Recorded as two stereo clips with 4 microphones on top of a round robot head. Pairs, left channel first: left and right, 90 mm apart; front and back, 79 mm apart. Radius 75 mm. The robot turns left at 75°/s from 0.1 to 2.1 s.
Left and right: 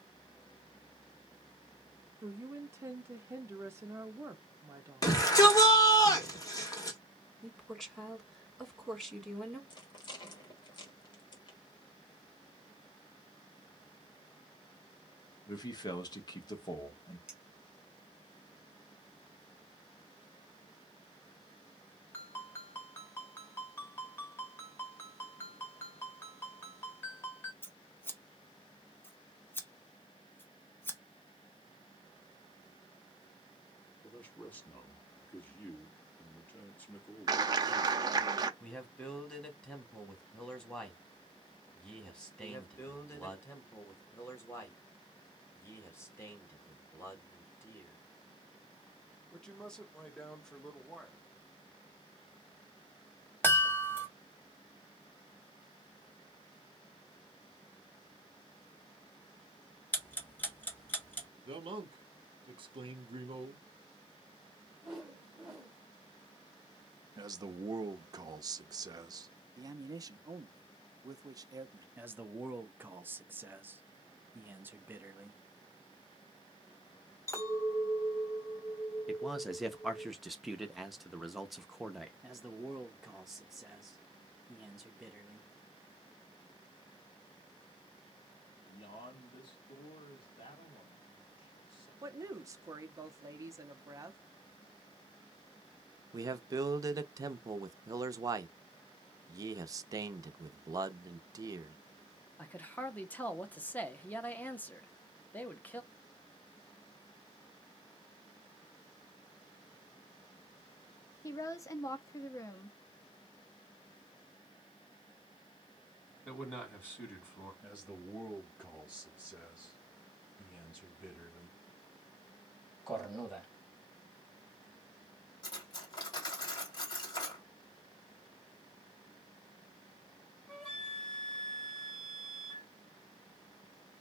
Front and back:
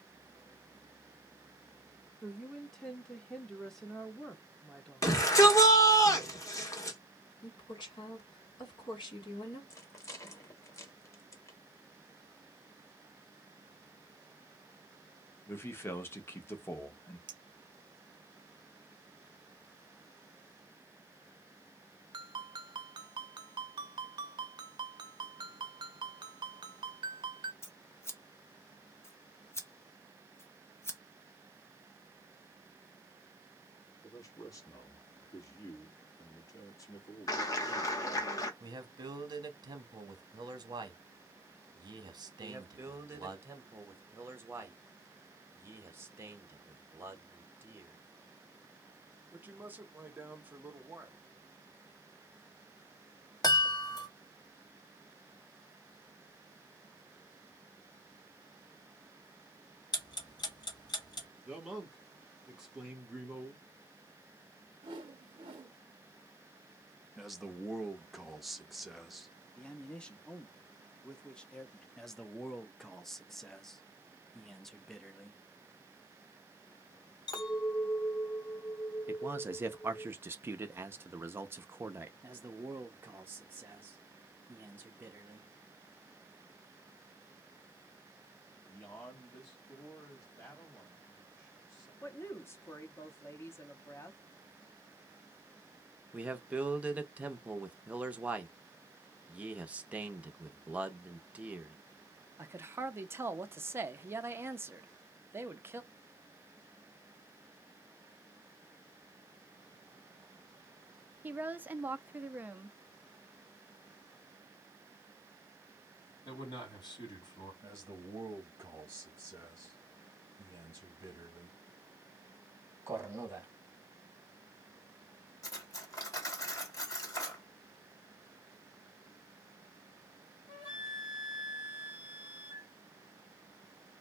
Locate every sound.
2.2 s a woman speaking: 75° right, 0.8 m
5.0 s a shout: 45° left, 1.4 m
7.4 s a woman speaking: straight ahead, 1.8 m
9.7 s a rattle: 55° left, 0.9 m
15.5 s a man speaking: 60° left, 1.0 m
17.3 s a clink: 170° right, 0.7 m
22.1 s a ringtone: 160° left, 0.8 m
27.6 s scissors: 35° left, 0.9 m
34.0 s a man speaking: 25° left, 1.4 m
37.3 s a clap: 45° right, 0.8 m
38.6 s a man speaking: 170° left, 1.0 m
42.4 s a man speaking: 140° left, 1.0 m
49.3 s a man speaking: 160° left, 0.9 m
53.4 s a chime: 25° left, 1.7 m
59.9 s ticking: 20° left, 1.6 m
61.5 s a man speaking: 95° right, 1.0 m
64.8 s a whoosh: 175° right, 0.6 m
67.2 s a man speaking: 90° right, 0.6 m
69.6 s a man speaking: 70° right, 0.6 m
72.0 s a man speaking: 75° right, 0.6 m
77.3 s a clink: 30° left, 1.3 m
79.1 s a man speaking: 175° right, 0.5 m
82.2 s a man speaking: 170° right, 0.6 m
88.7 s a man speaking: 75° left, 1.2 m
92.0 s a woman speaking: 45° right, 0.7 m
96.1 s a man speaking: 115° right, 0.5 m
102.4 s a man speaking: 150° left, 0.6 m
111.2 s a woman speaking: 125° left, 0.5 m
116.2 s a man speaking: 15° left, 1.8 m
117.6 s a man speaking: 160° left, 1.2 m
122.9 s a man speaking: 175° left, 1.1 m
125.4 s cutlery clinking: 50° left, 1.5 m
130.5 s a flute: 5° left, 1.8 m